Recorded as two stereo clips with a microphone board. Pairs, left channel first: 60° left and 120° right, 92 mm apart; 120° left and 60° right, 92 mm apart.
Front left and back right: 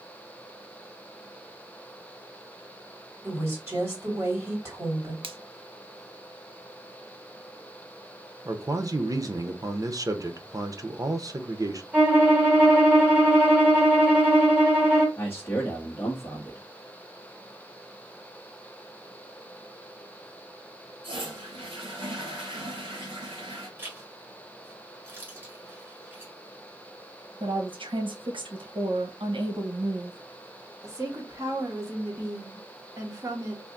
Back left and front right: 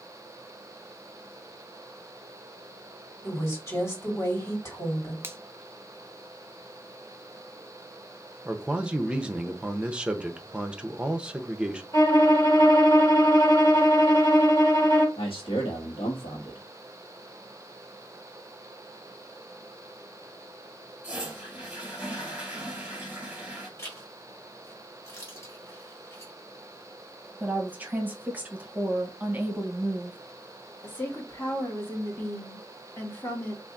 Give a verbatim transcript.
It was just the way he told it. Our quasi-reasoning upon this subject applies to all segregation. I stared at him, dumbfounded. But I was transfixed with horror, unable to move. A sacred power was in the beam, and from it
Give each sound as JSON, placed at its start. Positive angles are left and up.
{"t": 3.2, "sound": "a woman speaking", "azimuth_deg": 180, "distance_m": 2.5}
{"t": 5.2, "sound": "a finger snap", "azimuth_deg": -125, "distance_m": 0.5}
{"t": 8.4, "sound": "a man speaking", "azimuth_deg": -130, "distance_m": 0.7}
{"t": 11.9, "sound": "a violin", "azimuth_deg": 165, "distance_m": 2.0}
{"t": 15.2, "sound": "a man speaking", "azimuth_deg": 125, "distance_m": 1.2}
{"t": 21.0, "sound": "a toilet flushing", "azimuth_deg": -135, "distance_m": 2.5}
{"t": 23.8, "sound": "a zipper", "azimuth_deg": 175, "distance_m": 1.5}
{"t": 27.4, "sound": "a woman speaking", "azimuth_deg": -130, "distance_m": 1.1}
{"t": 30.8, "sound": "a woman speaking", "azimuth_deg": -175, "distance_m": 1.8}